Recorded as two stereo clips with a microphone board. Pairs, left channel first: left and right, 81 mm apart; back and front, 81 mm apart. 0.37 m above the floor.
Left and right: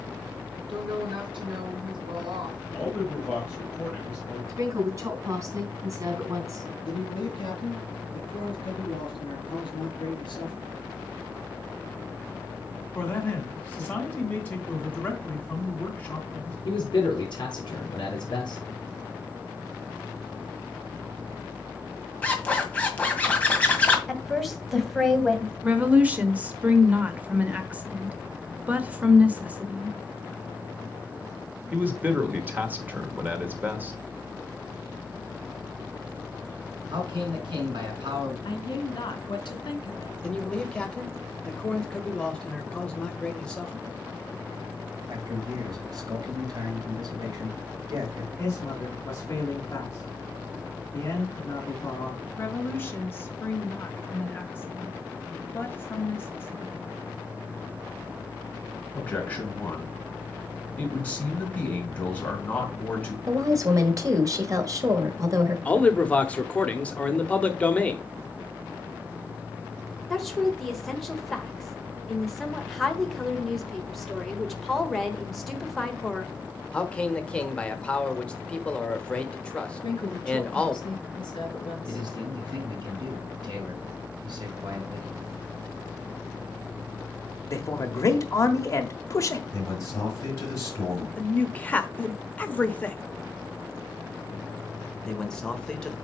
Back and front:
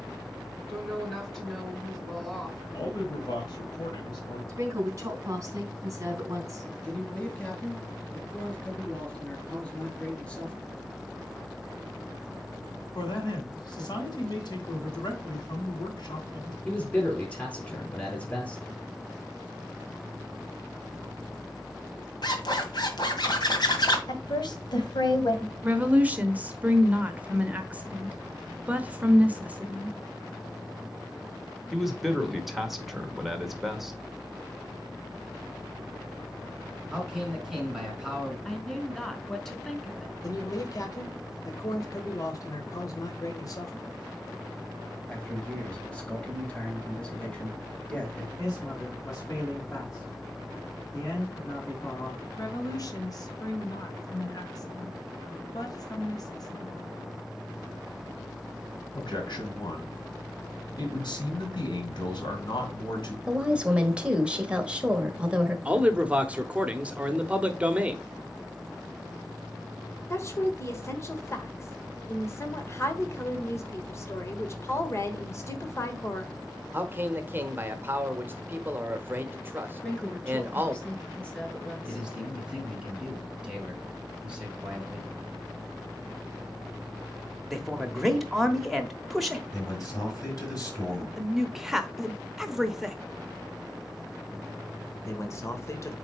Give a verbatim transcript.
Don't know enough to know he's well off. All Rivervox recordings are... Sprinkle the top parsley and serve at once. Did you know, Captain? The floor of heavy walls in our tunnels weren't great and suffer. For that end, society may take over directly from the workshop. He was bitterly taciturn, but at his best. At first, the fray went. Revolutions spring not from an accident, but from necessity. He was bitterly taciturn when at his best. How came it came by a power? I knew not what to think of it. Can you believe, Captain, that Corinth could be lost and our cause not greatly suffer? After years of skulking retirement and dissipation, yet his mother was failing fast. The end could not be far off. Revolutions spring not from an accident, but from necessity. Objection one. It would seem that the angels are not more to... A wise woman, too, she felt sure, although her... All LibriVox recordings are in the public domain. Such were the essential facts in the somewhat highly colored newspaper story which Paul read in stupefied horror. How came the king by a power which the people are afraid to trust? And all... It is the only thing we can do, Taylor. He said quietly. They form a great army and push ahead. They went softly to the storm. A new cap and everything. They went softly to the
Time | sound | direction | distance
0.7 | a woman speaking | 95° right | 3.5 m
2.7 | a man speaking | 155° left | 1.9 m
4.5 | a woman speaking | 50° right | 3 m
6.8 | a man speaking | 110° left | 4 m
12.9 | a man speaking | 155° left | 2.5 m
16.6 | a man speaking | 110° left | 4.5 m
22.2 | a zipper | 160° left | 1.8 m
24.1 | a woman speaking | straight behind | 1.8 m
25.6 | a woman speaking | 45° right | 1.0 m
31.7 | a man speaking | 85° right | 1.3 m
36.9 | a man speaking | 80° right | 4 m
38.5 | a woman speaking | 95° left | 2.5 m
40.2 | a man speaking | 165° left | 1.3 m
45.1 | a man speaking | 105° right | 2.5 m
48.4 | a man speaking | 135° left | 4.5 m
52.4 | a woman speaking | 150° left | 1.7 m
59.0 | a man speaking | 160° left | 3 m
63.3 | a woman speaking | 70° right | 1.3 m
65.7 | a man speaking | 45° left | 1.0 m
70.1 | a woman speaking | 175° left | 1.5 m
76.7 | a man speaking | 25° left | 1.1 m
79.8 | a woman speaking | 110° left | 4 m
81.8 | a man speaking | 80° right | 3.5 m
87.5 | a man speaking | 90° left | 1.0 m
89.5 | a man speaking | 140° left | 5 m
91.2 | a woman speaking | 75° left | 0.9 m
95.0 | a man speaking | 165° left | 1.2 m